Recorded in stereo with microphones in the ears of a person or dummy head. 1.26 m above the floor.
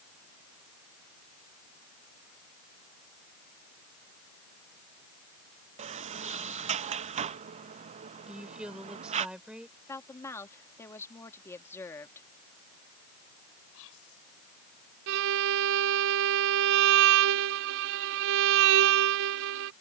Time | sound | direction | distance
5.8 | a sliding door | 40° right (ahead or behind) | ?
8.3 | a woman speaking | centre (ahead or behind) | ?
9.9 | a woman speaking | 20° left (ahead or behind) | ?
13.7 | whispering | 70° left (ahead or behind) | ?
15.1 | a violin | 55° right (ahead or behind) | ?